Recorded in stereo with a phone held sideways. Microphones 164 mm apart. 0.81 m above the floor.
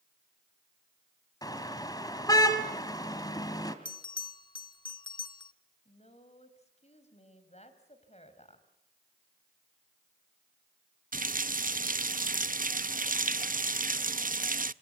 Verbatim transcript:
No, excuse me, that's a paradox.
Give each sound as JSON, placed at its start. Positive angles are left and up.
{"t": 1.4, "sound": "a car horn", "side_deg": 25, "distance_m": 2.0}
{"t": 3.9, "sound": "a bell", "side_deg": 30, "distance_m": 0.8}
{"t": 5.8, "sound": "a woman speaking", "side_deg": 40, "distance_m": 4.0}
{"t": 11.1, "sound": "a running tap", "side_deg": -55, "distance_m": 0.5}